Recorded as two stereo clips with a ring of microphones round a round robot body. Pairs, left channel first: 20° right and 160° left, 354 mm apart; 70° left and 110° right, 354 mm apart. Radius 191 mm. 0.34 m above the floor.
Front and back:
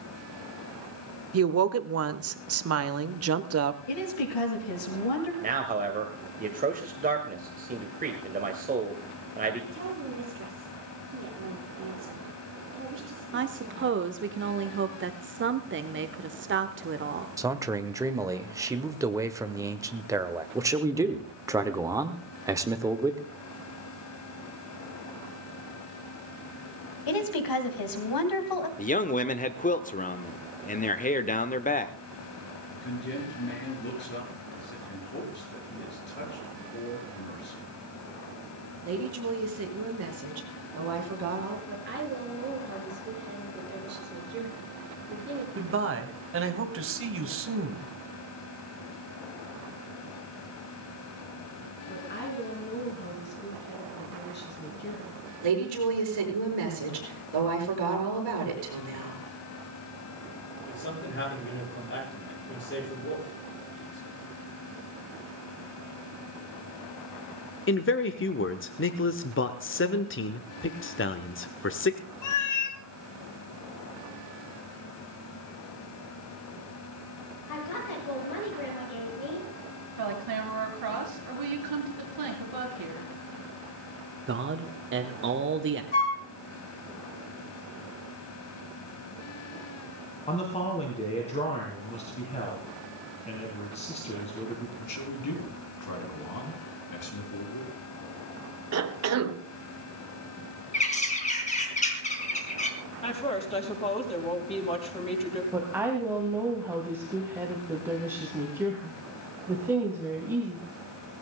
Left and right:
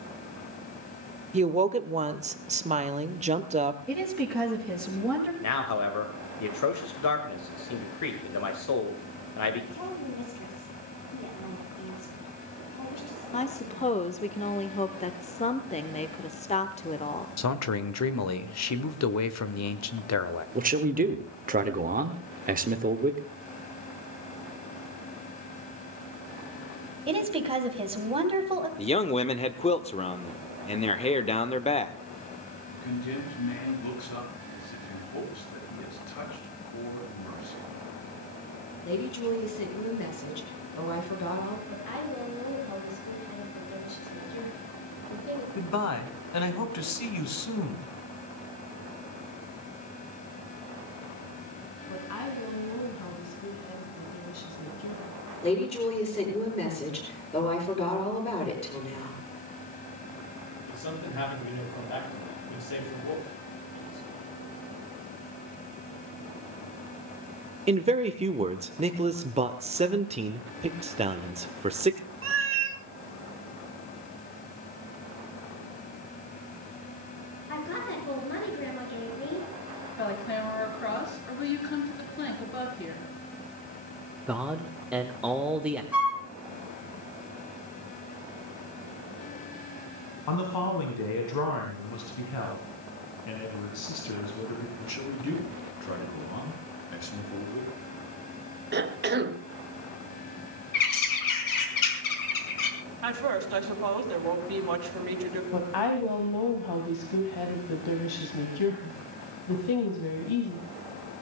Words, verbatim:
He awoke at once, smiling, jumped up. It is because of his wonderful... Now, however, the atrocious darkness seemed to creep into my soul, and I became... I suppose we can only hope that something may put a stop to it all. Sauntering dreamily, she moved away from the ancient derelict. What shall we do? Try to go on? asked Smith Oldwick. It is because of his wonderful... The young women had quilts around them, and their hair down their back. The condemned man looks up as if he hopes that he has touched poor mercy. Lady Julia sent you a message, though I forgot all. I well know how this good friend relishes with you. Goodbye, and I hope to see you soon. But I well know how this good friend relishes with you. Lady Julia sent you a message, though I forgot all about it till now. Something happened to come back to me. Couldn't save the world. In very few words, Nicholas bought seventeen picked stallions for six. I got that gold money Grandma gave me. Shall I clamber across, or will you come to the plank above here? God and all the. On the following day, a drawing room was to be held, and Edward's sisters were to be. What shall we do? Try to go on? asked Smith Oldwick. At first, I suppose there won't be much for me to do. But I well know how this good head of the dervish is made cure. The thing is very easy.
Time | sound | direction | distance
1.3 | a woman speaking | 175° right | 1.2 m
3.9 | a woman speaking | 20° right | 6 m
5.4 | a man speaking | 95° left | 1.7 m
9.7 | a woman speaking | 100° left | 9 m
13.3 | a woman speaking | 125° left | 1.1 m
17.4 | a man speaking | 80° left | 1.3 m
20.6 | a man speaking | 135° right | 1.5 m
27.1 | a woman speaking | 40° right | 3 m
28.8 | a man speaking | 15° left | 1.1 m
32.7 | a man speaking | 35° left | 7.5 m
38.8 | a woman speaking | 110° left | 4.5 m
41.7 | a woman speaking | 95° left | 9 m
45.5 | a man speaking | 105° left | 2.5 m
51.9 | a woman speaking | 40° left | 4.5 m
55.4 | a woman speaking | 140° left | 7.5 m
60.7 | a man speaking | 35° left | 8.5 m
67.7 | a man speaking | 50° right | 1.1 m
72.2 | a cat meowing | 60° right | 1.7 m
77.5 | a woman speaking | 10° left | 8 m
80.0 | a woman speaking | 130° left | 7 m
84.3 | a man speaking | 165° left | 1.5 m
85.9 | a flute | 25° right | 5.5 m
90.3 | a man speaking | 50° left | 3.5 m
94.8 | a man speaking | 15° left | 5.5 m
98.7 | a cough | 170° right | 1.5 m
100.7 | a bird | 45° left | 2.5 m
103.0 | a woman speaking | 95° right | 3.5 m
105.5 | a woman speaking | 75° left | 2.5 m